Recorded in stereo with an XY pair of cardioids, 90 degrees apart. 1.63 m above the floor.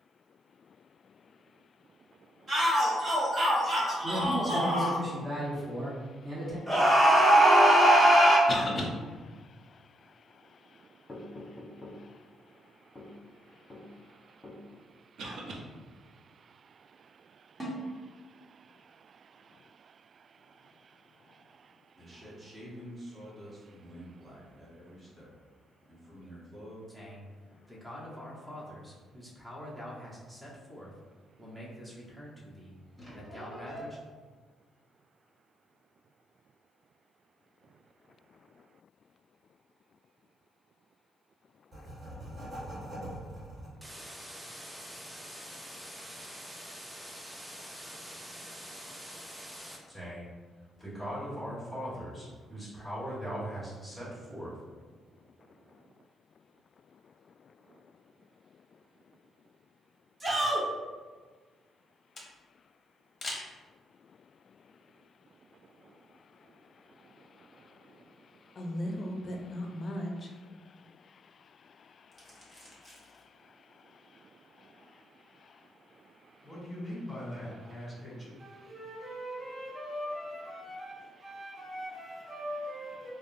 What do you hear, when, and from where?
2.5 s a shout: 45° right, 1.0 m; by 5.0 s 5° right, 1.9 m
4.0 s a man speaking: 30° right, 1.5 m
6.7 s a scream: 25° right, 1.7 m
8.5 s a cough: 40° left, 0.7 m
11.1 s knocking: 25° left, 1.0 m
15.2 s a cough: 70° right, 0.7 m
17.6 s a snare drum: 15° right, 1.1 m
21.9 s a man speaking: 25° right, 1.3 m
26.9 s a man speaking: 15° right, 0.9 m
33.0 s a squeak: 5° left, 2.0 m
41.7 s writing: 40° right, 1.8 m
43.8 s a hiss: 10° right, 0.5 m
49.9 s a man speaking: 5° right, 1.6 m
60.2 s a shout: 25° right, 1.7 m
62.2 s a camera shutter: 40° left, 0.7 m
68.5 s a woman speaking: 40° left, 0.5 m
72.1 s crumpling: straight ahead, 1.3 m
76.4 s a man speaking: 5° left, 1.8 m
78.4 s a flute: 30° right, 1.9 m